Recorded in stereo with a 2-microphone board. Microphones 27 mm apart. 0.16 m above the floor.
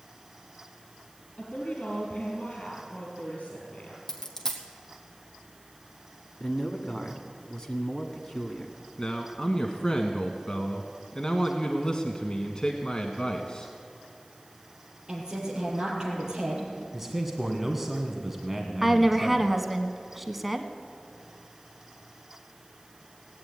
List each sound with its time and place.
1.4 s a woman speaking: 50° left (ahead or behind), 3.5 m
4.1 s a dropped coin: 15° left (ahead or behind), 2.0 m
6.4 s a man speaking: 25° left (ahead or behind), 1.6 m
9.0 s a man speaking: 25° left (ahead or behind), 1.1 m
15.1 s a woman speaking: 25° right (ahead or behind), 5 m
16.9 s a man speaking: 10° right (ahead or behind), 1.5 m
18.8 s a woman speaking: 5° right (ahead or behind), 1.1 m